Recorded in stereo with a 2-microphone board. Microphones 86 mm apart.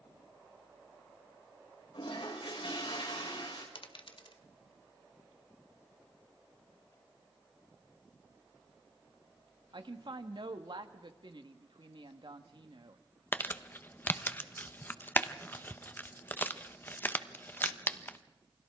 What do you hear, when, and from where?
1.9 s a toilet flushing: 80° left, 4 m
3.8 s a dropped coin: 75° left (ahead or behind), 1.5 m
9.7 s a woman speaking: 60° right (ahead or behind), 1.4 m
13.3 s crumpling: 20° left (ahead or behind), 0.9 m